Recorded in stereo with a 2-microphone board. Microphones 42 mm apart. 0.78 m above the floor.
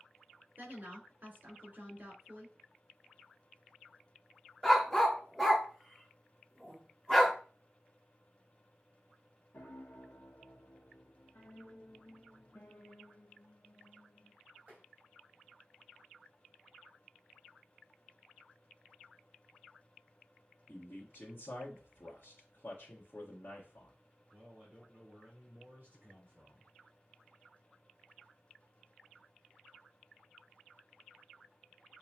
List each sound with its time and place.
0.6 s a woman speaking: 50° right (ahead or behind), 2.5 m
4.6 s a dog barking: 5° left (ahead or behind), 0.8 m
9.5 s a piano: 80° left, 0.7 m
14.7 s tapping: 35° right (ahead or behind), 2.5 m
20.7 s a man speaking: 60° left (ahead or behind), 1.3 m
24.3 s a man speaking: 50° right (ahead or behind), 3 m